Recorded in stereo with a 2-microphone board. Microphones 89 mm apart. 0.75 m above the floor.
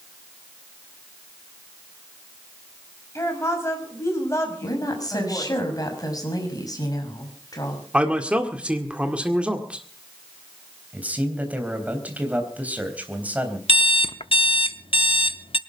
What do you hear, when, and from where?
3.1 s a woman speaking: 30° left (ahead or behind), 5.5 m
4.6 s a woman speaking: 40° left (ahead or behind), 6 m
7.9 s a man speaking: 15° right (ahead or behind), 1.9 m
10.9 s a man speaking: 15° right (ahead or behind), 3.5 m
13.7 s an alarm clock: 80° left, 0.6 m